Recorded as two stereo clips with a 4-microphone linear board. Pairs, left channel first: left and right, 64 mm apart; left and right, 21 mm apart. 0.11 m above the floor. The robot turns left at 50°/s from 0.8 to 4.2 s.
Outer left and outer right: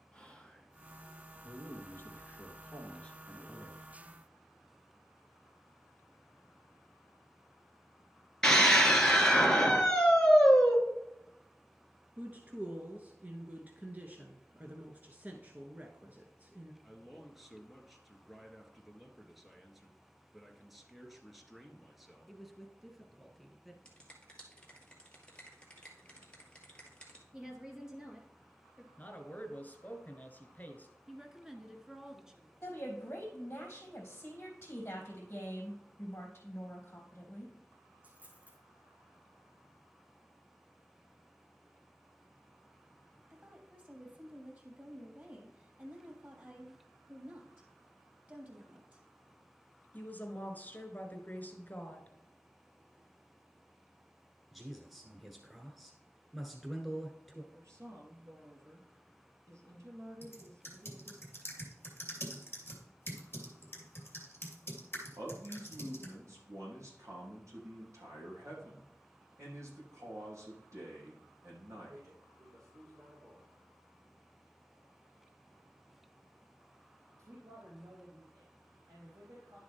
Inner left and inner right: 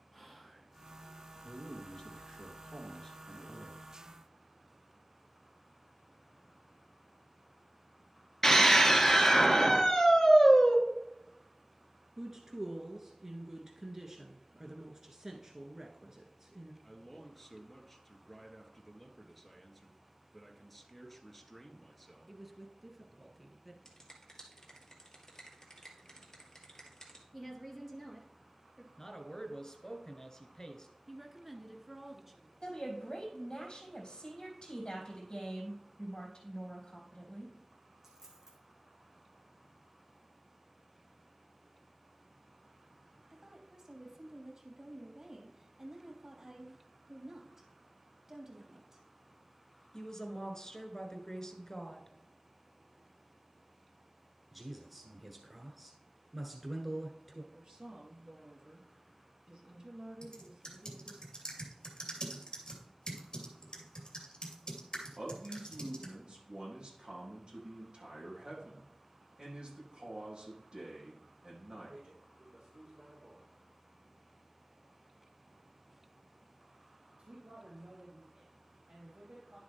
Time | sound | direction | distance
0.1 | whispering | 15° left (ahead or behind) | 1.1 m
1.4 | a man speaking | 125° left | 1.8 m
8.4 | a scream | 10° left (ahead or behind) | 1.8 m
12.2 | a woman speaking | 30° right (ahead or behind) | 1.3 m
16.8 | a man speaking | centre (ahead or behind) | 1.5 m
22.3 | a woman speaking | 5° right (ahead or behind) | 1.9 m
23.9 | a finger snap | 20° left (ahead or behind) | 2 m
27.3 | a woman speaking | 10° right (ahead or behind) | 2.5 m
29.0 | a man speaking | 30° left (ahead or behind) | 1.2 m
31.1 | a woman speaking | 10° right (ahead or behind) | 1.1 m
32.6 | a woman speaking | 40° left (ahead or behind) | 4 m
38.0 | a dropped coin | 25° right (ahead or behind) | 2 m
43.3 | a woman speaking | 30° right (ahead or behind) | 3 m
49.9 | a woman speaking | 30° left (ahead or behind) | 1.3 m
54.5 | a man speaking | centre (ahead or behind) | 1.3 m
57.5 | a woman speaking | 55° right (ahead or behind) | 2.5 m
60.2 | typing on a keyboard | 35° left (ahead or behind) | 2.5 m
65.2 | a man speaking | 55° right (ahead or behind) | 4 m
71.9 | a man speaking | 70° right (ahead or behind) | 4.5 m
77.2 | a man speaking | 65° right (ahead or behind) | 4 m